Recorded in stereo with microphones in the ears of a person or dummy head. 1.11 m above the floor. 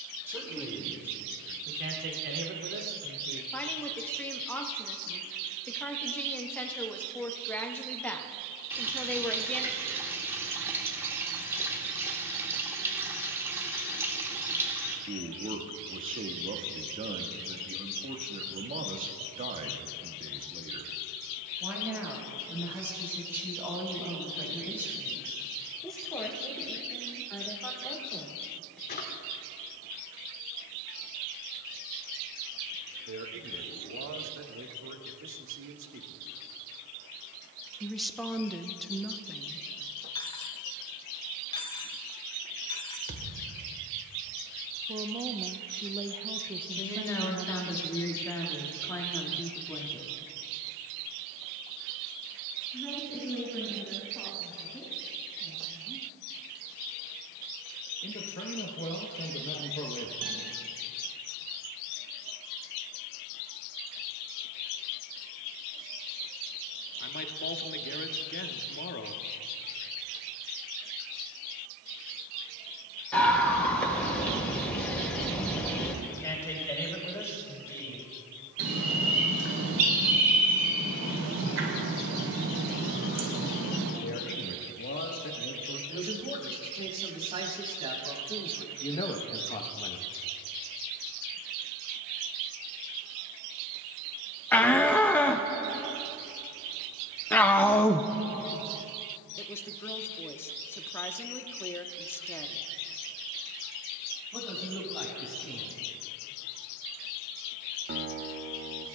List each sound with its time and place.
0.3 s a man speaking: 10° right (ahead or behind), 5 m
1.6 s a man speaking: 55° right (ahead or behind), 3 m
3.5 s a woman speaking: 10° left (ahead or behind), 1.3 m
8.7 s a running tap: 15° right (ahead or behind), 2 m
15.1 s a man speaking: 40° right (ahead or behind), 1.6 m
21.6 s a woman speaking: 10° right (ahead or behind), 5.5 m
25.8 s a woman speaking: 5° left (ahead or behind), 3 m
28.9 s a drawer: 50° left (ahead or behind), 1.6 m
33.1 s a man speaking: 65° right (ahead or behind), 1.7 m
37.8 s a woman speaking: centre (ahead or behind), 0.8 m
40.1 s a dropped coin: 25° left (ahead or behind), 0.9 m
43.1 s a thud: 40° right (ahead or behind), 1.6 m
44.9 s a woman speaking: 20° right (ahead or behind), 0.6 m
46.8 s a woman speaking: 20° left (ahead or behind), 2 m
52.7 s a woman speaking: 10° left (ahead or behind), 6.5 m
58.0 s a man speaking: 35° left (ahead or behind), 1.2 m
60.2 s a guitar: 60° right (ahead or behind), 7 m
67.0 s a man speaking: 50° left (ahead or behind), 1.2 m
73.1 s a scream: 10° left (ahead or behind), 4 m
76.1 s a man speaking: 20° left (ahead or behind), 4.5 m
78.6 s a bird: 85° right, 4.5 m
84.0 s a man speaking: 55° left (ahead or behind), 1.4 m
85.9 s a man speaking: 30° right (ahead or behind), 7 m
88.8 s a man speaking: 30° left (ahead or behind), 1.1 m
94.5 s a shout: 10° left (ahead or behind), 0.5 m
99.4 s a woman speaking: 15° left (ahead or behind), 1.0 m
104.3 s a man speaking: 5° right (ahead or behind), 6.5 m
107.9 s a guitar: 50° right (ahead or behind), 1.2 m